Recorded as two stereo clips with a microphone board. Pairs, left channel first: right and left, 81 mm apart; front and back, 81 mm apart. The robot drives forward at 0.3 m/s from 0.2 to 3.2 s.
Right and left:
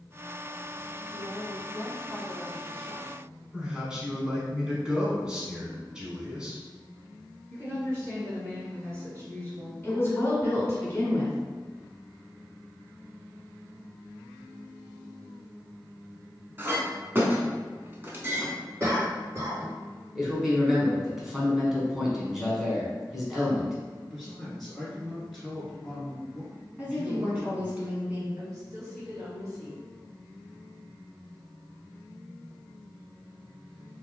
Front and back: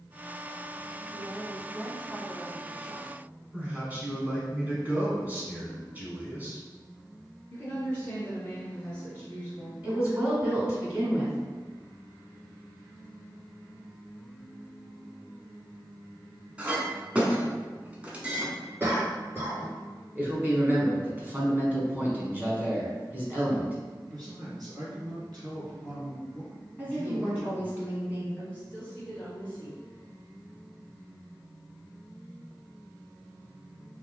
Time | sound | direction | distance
1.1 | a woman speaking | 65° right | 1.0 m
3.5 | a man speaking | 155° left | 1.0 m
7.5 | a woman speaking | 60° left | 1.4 m
9.8 | a woman speaking | 140° right | 2.0 m
16.6 | a clink | 120° left | 0.7 m
18.8 | a cough | 130° left | 1.8 m
20.1 | a man speaking | 170° left | 1.1 m
24.1 | a man speaking | straight behind | 1.8 m
26.8 | a woman speaking | 140° left | 1.3 m
28.4 | a woman speaking | 65° left | 1.6 m